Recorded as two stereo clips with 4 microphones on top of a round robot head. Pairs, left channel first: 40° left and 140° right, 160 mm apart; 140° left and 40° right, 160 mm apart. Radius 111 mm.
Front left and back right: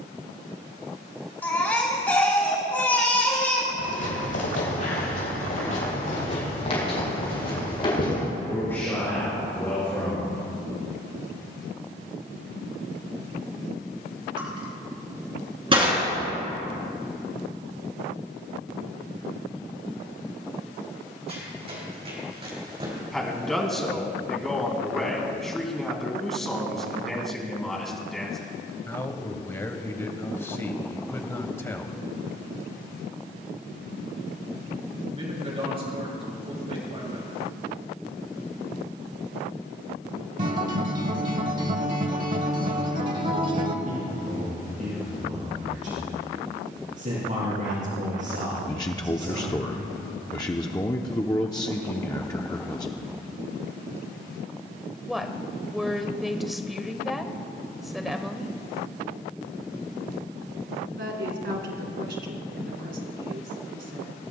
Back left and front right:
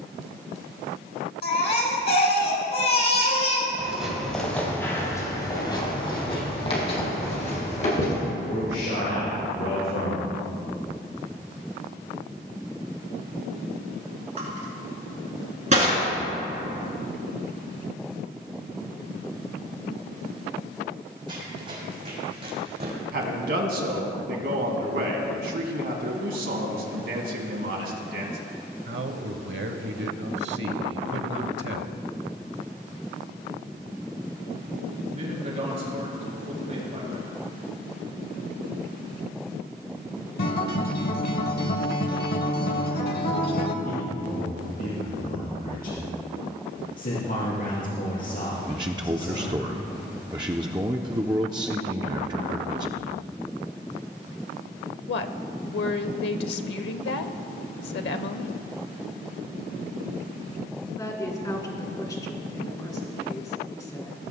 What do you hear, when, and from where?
1.4 s a baby crying: 115° left, 2.5 m
3.8 s footsteps: 45° left, 4 m; by 8.3 s 100° left, 8.5 m
8.4 s a man speaking: 115° left, 5 m
14.4 s crushing: 85° right, 3.5 m
21.3 s running footsteps: 95° right, 5.5 m; by 23.0 s 85° right, 4 m
23.1 s a man speaking: 50° right, 3 m
28.9 s a man speaking: 35° right, 1.2 m
35.1 s a man speaking: 90° right, 6 m
40.4 s a guitar: 175° left, 1.1 m
43.9 s a man speaking: 175° left, 4 m
48.7 s a man speaking: 5° right, 0.5 m
55.1 s a woman speaking: 130° left, 0.9 m
60.9 s a woman speaking: 150° right, 2.5 m